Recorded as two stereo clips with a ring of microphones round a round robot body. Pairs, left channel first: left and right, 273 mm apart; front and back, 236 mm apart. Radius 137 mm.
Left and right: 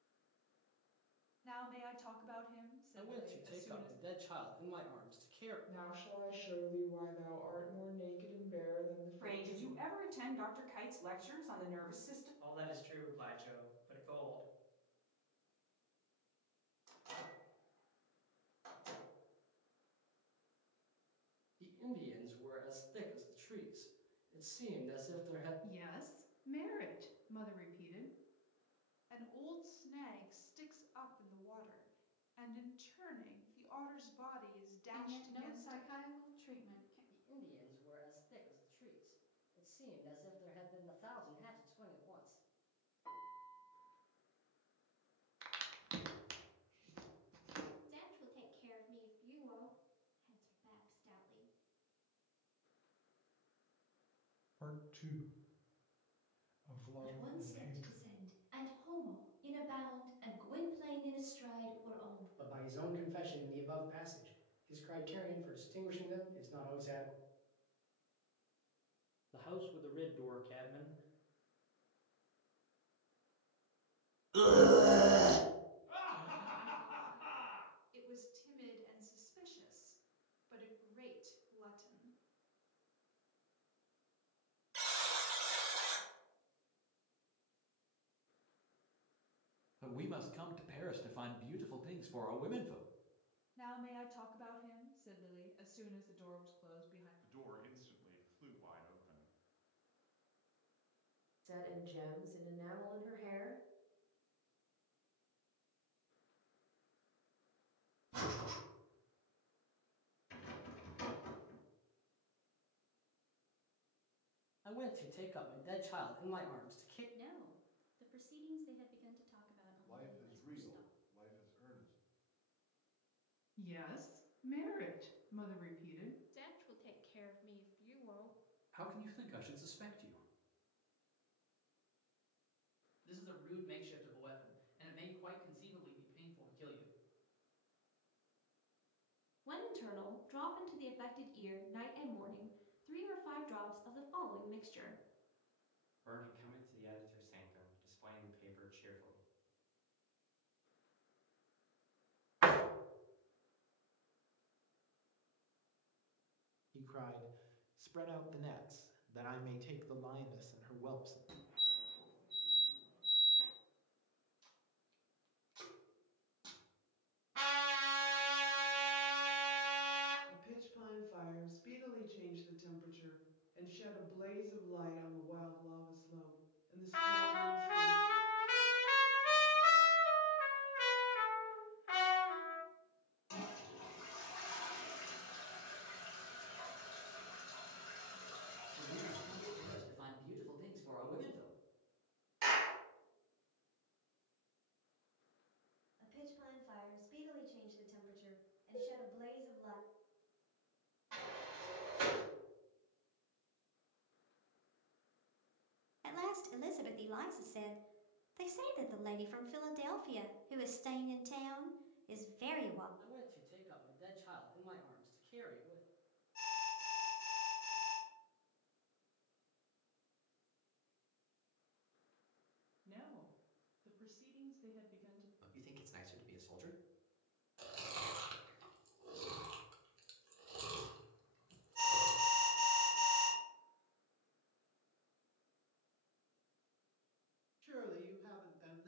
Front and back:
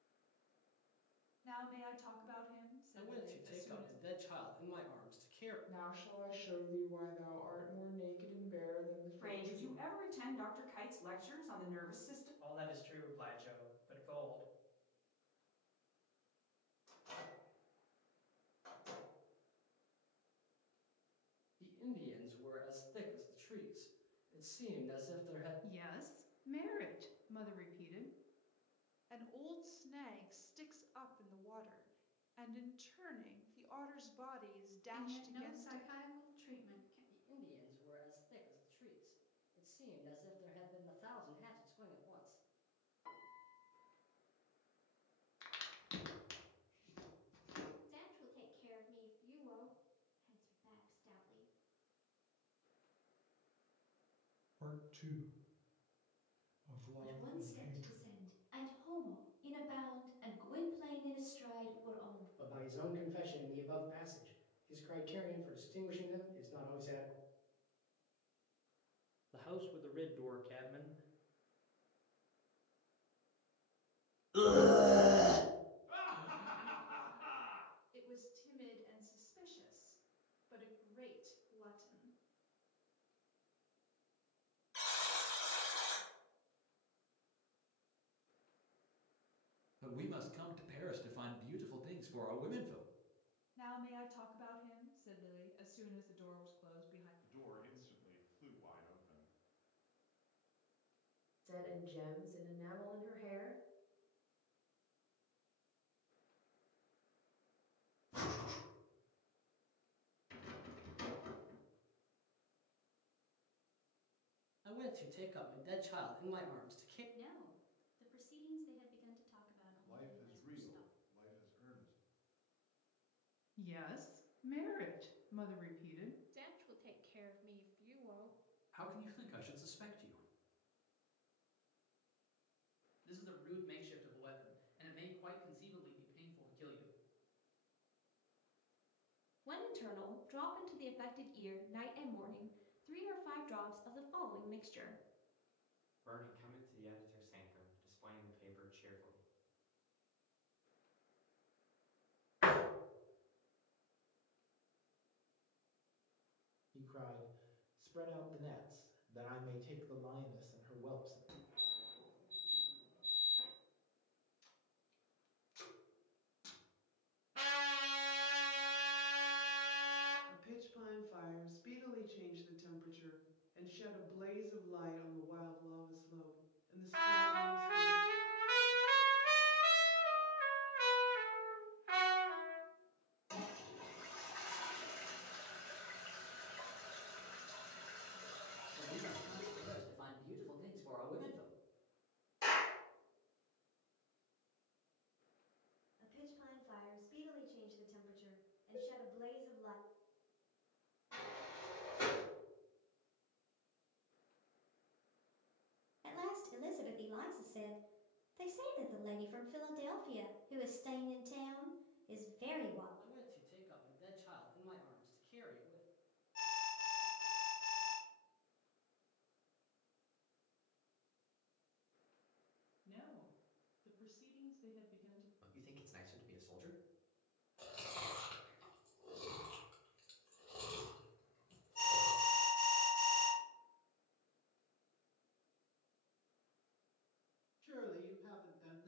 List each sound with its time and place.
1.4 s a woman speaking: straight ahead, 1.2 m
3.0 s a man speaking: 25° right, 0.7 m
5.7 s a woman speaking: 30° left, 1.4 m
9.2 s a woman speaking: 65° right, 1.6 m
12.4 s a man speaking: 85° right, 1.8 m
16.9 s a microwave: 85° right, 1.0 m
21.6 s a man speaking: 75° right, 1.1 m
25.6 s a woman speaking: 35° left, 0.7 m
29.1 s a woman speaking: 90° left, 0.7 m
34.9 s a woman speaking: 20° left, 1.1 m
37.1 s a man speaking: 40° left, 0.8 m
43.0 s a piano: 10° left, 0.7 m
45.4 s a crack: 45° right, 0.6 m
47.9 s a woman speaking: 40° right, 1.7 m
54.6 s a man speaking: 165° left, 0.7 m
57.0 s a woman speaking: 50° right, 1.8 m
62.4 s a man speaking: 70° right, 1.8 m
69.3 s a man speaking: 90° left, 0.6 m
74.3 s a scream: 95° right, 1.1 m
75.9 s laughter: 45° left, 1.9 m
77.9 s a woman speaking: 80° right, 1.2 m
84.7 s a buzzer: 50° right, 1.7 m
89.8 s a man speaking: 175° right, 0.7 m
93.6 s a woman speaking: 5° left, 0.5 m
97.2 s a man speaking: 55° right, 0.8 m
101.5 s a woman speaking: 80° right, 1.3 m
108.1 s breathing: 80° right, 1.8 m
110.3 s a rattle: 45° left, 1.8 m
114.7 s a man speaking: 170° left, 0.7 m
117.1 s a woman speaking: 35° right, 1.0 m
119.8 s a man speaking: 10° left, 1.0 m
123.6 s a woman speaking: 35° left, 0.6 m
126.3 s a woman speaking: 135° left, 0.6 m
128.7 s a man speaking: 35° right, 1.0 m
133.1 s a man speaking: 35° left, 1.5 m
139.5 s a woman speaking: 50° left, 1.0 m
146.1 s a man speaking: 95° right, 1.8 m
152.4 s a door slam: 60° right, 0.7 m
156.7 s a man speaking: 110° right, 0.6 m
161.3 s a fire alarm: 115° right, 1.3 m
164.4 s tape being pulled: 25° right, 0.8 m
167.3 s a trumpet: 120° right, 1.2 m
170.3 s a woman speaking: 35° left, 1.4 m
176.9 s a trumpet: 135° left, 0.6 m
183.3 s a toilet flushing: 80° left, 1.6 m
188.8 s a man speaking: 105° right, 1.9 m
192.4 s a clap: 75° right, 2.0 m
196.0 s a woman speaking: 60° right, 2 m
198.7 s dishes clattering: 30° left, 1.3 m
201.1 s a sliding door: 80° right, 2 m
206.0 s a woman speaking: 110° right, 0.6 m
213.0 s a man speaking: 45° right, 1.0 m
216.3 s an alarm: 35° left, 0.8 m
222.8 s a woman speaking: 50° right, 0.9 m
225.4 s a man speaking: 95° right, 0.9 m
227.6 s chewing: 85° right, 0.9 m
231.8 s an alarm: 55° right, 1.9 m
237.6 s a man speaking: 70° right, 1.4 m